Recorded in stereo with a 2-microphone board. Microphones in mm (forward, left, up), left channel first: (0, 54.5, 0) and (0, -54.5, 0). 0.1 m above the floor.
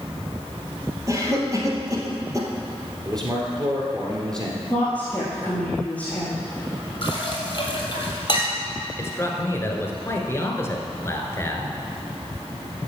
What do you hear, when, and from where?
1.1 s a cough: 30° right (ahead or behind), 2.5 m
3.0 s a man speaking: 35° right (ahead or behind), 2.5 m
4.7 s a woman speaking: 15° left (ahead or behind), 2.5 m
7.0 s dishes clattering: 45° left (ahead or behind), 2 m
9.0 s a man speaking: 25° left (ahead or behind), 1.2 m